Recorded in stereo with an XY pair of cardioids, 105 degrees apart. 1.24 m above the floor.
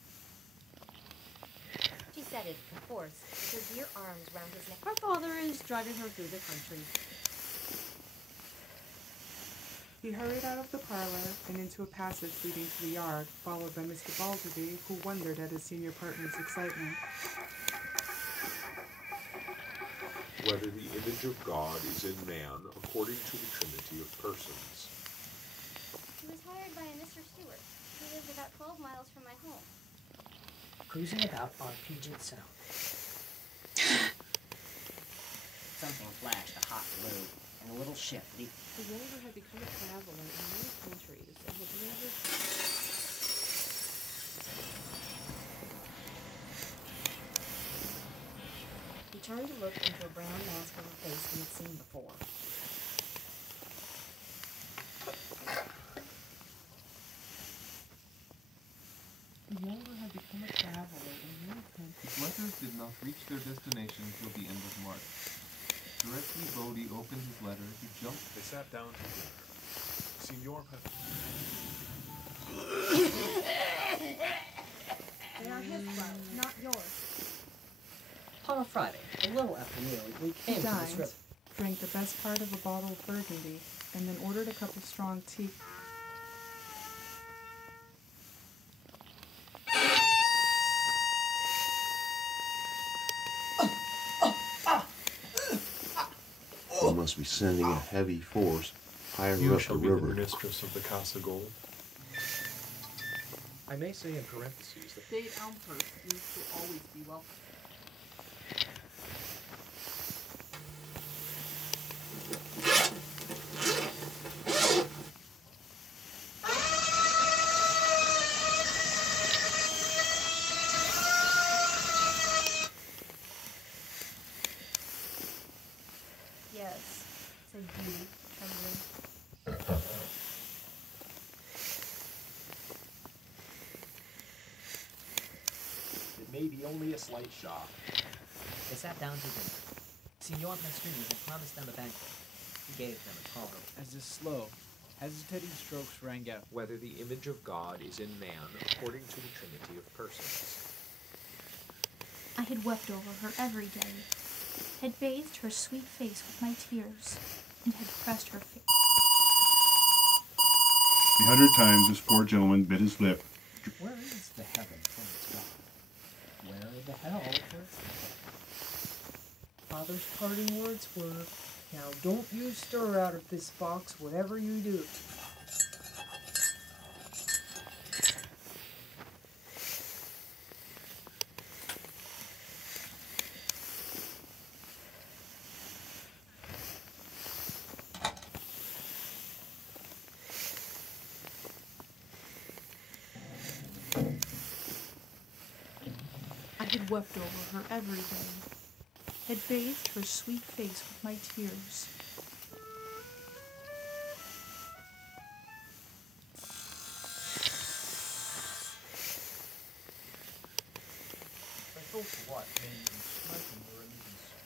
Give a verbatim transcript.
She said it, of course, with her dear arms round his neck. Her father is driving her through the country. He hurried out of the parlor and into a passage leading to the yard, followed by Mister Balderby, who wondered at his senior partner's excitement. Whether the image of God is in man according to the Trinity of persons. He was hired by a Mister Stewart, who lived about twelve miles from my home. Cruising about on Puget Sound. Something flashed, a hot blue, and a little ship leaped. The Wolver had become a traveler in many countries and had never... He turned to look into a brown mask of a face he had seen before. The Wolver had become a traveler in many countries. Letters did not reach their destination till the end of March. Directly Bodie opened his letter, he jumped. They sat down to dinner. Signor They are his flowers, not yours. On a Friday, a little after meal, we came he to dined, this river. Drank the best part of a bottle of Burgundy, and then ordered a cup of strong tea. We must be sending a heavy force higher you up shall the be river. The mistress of the Casa Gold. I may say in parentheses that Dave Elmhurst used to always be welcome. Maybe only a slight shock. They sat down to dinner. Signor Pastrini had promised them a banquet. He gave them a tolerable. As his slow, hesitating strokes rang out. Whether the image of God is in man according to the Trinity of persons. I had wept over her every day, had bathed her sweet face with my tears, and had pressed her face. A hundred times this poor gentleman bit his lip. Where is the heaven for its God? Where the hell for its God? Father's parting words were, now don't you stir out of this box, whatever you do. Wept over her every day, had bathed her sweet face with my tears. I thought for what, men in smoking were allegiance.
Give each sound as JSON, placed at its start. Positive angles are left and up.
{"t": 2.1, "sound": "a woman speaking", "azimuth_deg": -5, "distance_m": 0.8}
{"t": 4.8, "sound": "a woman speaking", "azimuth_deg": 10, "distance_m": 0.6}
{"t": 10.0, "sound": "a woman speaking", "azimuth_deg": -30, "distance_m": 0.5}
{"t": 16.1, "sound": "singing", "azimuth_deg": 15, "distance_m": 1.1}
{"t": 20.4, "sound": "a man speaking", "azimuth_deg": 20, "distance_m": 0.8}
{"t": 26.2, "sound": "a woman speaking", "azimuth_deg": 0, "distance_m": 0.9}
{"t": 30.9, "sound": "a man speaking", "azimuth_deg": 20, "distance_m": 1.1}
{"t": 33.8, "sound": "a gasp", "azimuth_deg": -30, "distance_m": 0.5}
{"t": 35.8, "sound": "a man speaking", "azimuth_deg": 40, "distance_m": 1.0}
{"t": 38.8, "sound": "a woman speaking", "azimuth_deg": -5, "distance_m": 0.7}
{"t": 42.2, "sound": "dishes clattering", "azimuth_deg": 35, "distance_m": 0.7}
{"t": 44.5, "sound": "a bird", "azimuth_deg": 45, "distance_m": 0.6}
{"t": 49.1, "sound": "a woman speaking", "azimuth_deg": -10, "distance_m": 0.8}
{"t": 54.8, "sound": "a sneeze", "azimuth_deg": 45, "distance_m": 0.8}
{"t": 59.5, "sound": "a woman speaking", "azimuth_deg": 10, "distance_m": 1.1}
{"t": 62.0, "sound": "a man speaking", "azimuth_deg": 10, "distance_m": 1.2}
{"t": 68.3, "sound": "a man speaking", "azimuth_deg": 45, "distance_m": 0.9}
{"t": 70.9, "sound": "a cough", "azimuth_deg": 30, "distance_m": 0.7}
{"t": 75.4, "sound": "a woman speaking", "azimuth_deg": 65, "distance_m": 0.5}
{"t": 78.4, "sound": "a man speaking", "azimuth_deg": -55, "distance_m": 0.7}
{"t": 80.5, "sound": "a woman speaking", "azimuth_deg": 45, "distance_m": 0.5}
{"t": 85.6, "sound": "a trumpet", "azimuth_deg": 35, "distance_m": 0.7}
{"t": 89.7, "sound": "a violin", "azimuth_deg": 55, "distance_m": 0.6}
{"t": 93.6, "sound": "a shout", "azimuth_deg": 5, "distance_m": 1.1}
{"t": 96.8, "sound": "a man speaking", "azimuth_deg": 5, "distance_m": 0.7}
{"t": 99.4, "sound": "a man speaking", "azimuth_deg": 55, "distance_m": 0.9}
{"t": 102.0, "sound": "a microwave", "azimuth_deg": 15, "distance_m": 1.1}
{"t": 103.7, "sound": "a man speaking", "azimuth_deg": -50, "distance_m": 0.5}
{"t": 105.1, "sound": "a woman speaking", "azimuth_deg": 5, "distance_m": 0.7}
{"t": 110.5, "sound": "a zipper", "azimuth_deg": -25, "distance_m": 0.6}
{"t": 116.4, "sound": "a scream", "azimuth_deg": 70, "distance_m": 1.1}
{"t": 126.5, "sound": "a woman speaking", "azimuth_deg": -5, "distance_m": 0.9}
{"t": 129.5, "sound": "laughter", "azimuth_deg": 5, "distance_m": 1.2}
{"t": 136.2, "sound": "a man speaking", "azimuth_deg": -5, "distance_m": 1.0}
{"t": 138.7, "sound": "a man speaking", "azimuth_deg": -25, "distance_m": 0.7}
{"t": 143.8, "sound": "a man speaking", "azimuth_deg": 25, "distance_m": 0.5}
{"t": 146.5, "sound": "a man speaking", "azimuth_deg": -15, "distance_m": 0.6}
{"t": 152.4, "sound": "a woman speaking", "azimuth_deg": -25, "distance_m": 0.8}
{"t": 158.7, "sound": "an alarm", "azimuth_deg": -5, "distance_m": 0.9}
{"t": 161.2, "sound": "a man speaking", "azimuth_deg": 10, "distance_m": 1.2}
{"t": 163.8, "sound": "a man speaking", "azimuth_deg": 10, "distance_m": 1.1}
{"t": 169.7, "sound": "a woman speaking", "azimuth_deg": 10, "distance_m": 1.1}
{"t": 174.9, "sound": "cutlery clinking", "azimuth_deg": 20, "distance_m": 1.0}
{"t": 181.6, "sound": "crushing", "azimuth_deg": 65, "distance_m": 1.1}
{"t": 187.9, "sound": "a door slam", "azimuth_deg": 15, "distance_m": 1.1}
{"t": 193.2, "sound": "a sliding door", "azimuth_deg": 45, "distance_m": 0.5}
{"t": 196.6, "sound": "a woman speaking", "azimuth_deg": 60, "distance_m": 0.5}
{"t": 202.5, "sound": "a flute", "azimuth_deg": 5, "distance_m": 1.2}
{"t": 206.3, "sound": "sawing", "azimuth_deg": 65, "distance_m": 0.8}
{"t": 211.8, "sound": "a man speaking", "azimuth_deg": 10, "distance_m": 1.1}